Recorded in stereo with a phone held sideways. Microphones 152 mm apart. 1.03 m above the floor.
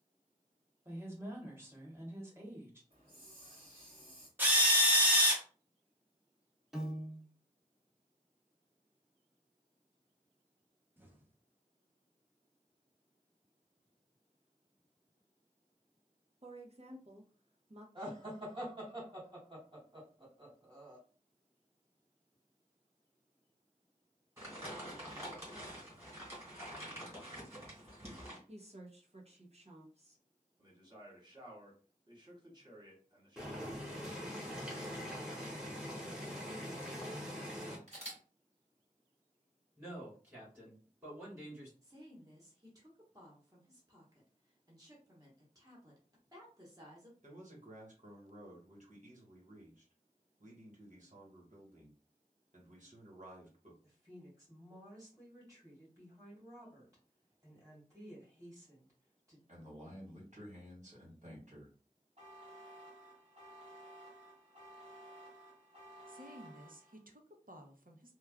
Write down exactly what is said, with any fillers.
By his manner, sir, and his age. For example, Maki. He searched for cheap shops. When they desired a shower, they shook the chariot and the shower. No, Captain, but one dangerous... Saying this, he took a bottle from his pocket and shook from it a tablet about the size of... There was a grass-grown road which we easily reached, leading to the somber building, and we soon arrived before... The Phoenix modestly retreated behind Robert, and Anthea hastened to... And the lion licked her hands and thanked her. Saying this, he took a bottle from his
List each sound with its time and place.
0.8 s a woman speaking: 20° right (ahead or behind), 1.2 m
2.9 s a hiss: 45° right (ahead or behind), 1.7 m
4.4 s a drill: 15° right (ahead or behind), 0.6 m
6.7 s a piano: centre (ahead or behind), 0.7 m
11.0 s an explosion: 15° right (ahead or behind), 0.6 m
16.4 s a woman speaking: 50° right (ahead or behind), 0.6 m
17.9 s laughter: 40° right (ahead or behind), 2 m
24.4 s crumpling: 20° right (ahead or behind), 2 m
28.5 s a woman speaking: 50° right (ahead or behind), 0.8 m
30.6 s a man speaking: 30° right (ahead or behind), 1.2 m
33.4 s boiling: 5° right (ahead or behind), 1.0 m
37.9 s a camera shutter: 50° right (ahead or behind), 2 m
39.8 s a man speaking: 15° right (ahead or behind), 2 m
41.8 s a woman speaking: 25° right (ahead or behind), 0.9 m
47.2 s a man speaking: 60° right (ahead or behind), 1.2 m
53.8 s a woman speaking: 20° right (ahead or behind), 2 m
59.5 s a man speaking: 55° right (ahead or behind), 1.9 m
62.2 s a buzzer: 50° right (ahead or behind), 1.3 m
66.1 s a woman speaking: 80° right, 0.6 m